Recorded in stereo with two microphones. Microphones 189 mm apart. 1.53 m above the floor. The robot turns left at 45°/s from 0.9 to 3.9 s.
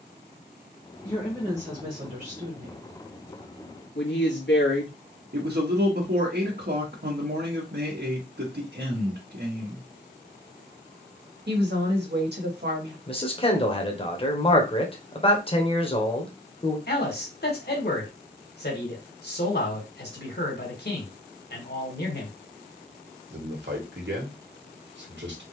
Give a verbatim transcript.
Your Eminence has misunderstood me. When he is buried, it was a little before eight o'clock on the morning of May eighth that the end came. He was on his way to the farm. Missus Kendall had a daughter, Margaret, about ten years old. Oh, Alice, that's Edward, said Edith, so loud as to be heard by the king and all near him. Then the fight began. So just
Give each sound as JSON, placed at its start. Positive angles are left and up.
{"t": 1.1, "sound": "a woman speaking", "azimuth_deg": 10, "distance_m": 1.1}
{"t": 4.0, "sound": "a woman speaking", "side_deg": 70, "distance_m": 1.5}
{"t": 5.3, "sound": "a man speaking", "side_deg": -60, "distance_m": 1.1}
{"t": 11.5, "sound": "a woman speaking", "side_deg": -65, "distance_m": 1.4}
{"t": 13.1, "sound": "a man speaking", "side_deg": 30, "distance_m": 1.1}
{"t": 16.9, "sound": "a man speaking", "side_deg": 60, "distance_m": 1.9}
{"t": 23.3, "sound": "a man speaking", "side_deg": -70, "distance_m": 1.4}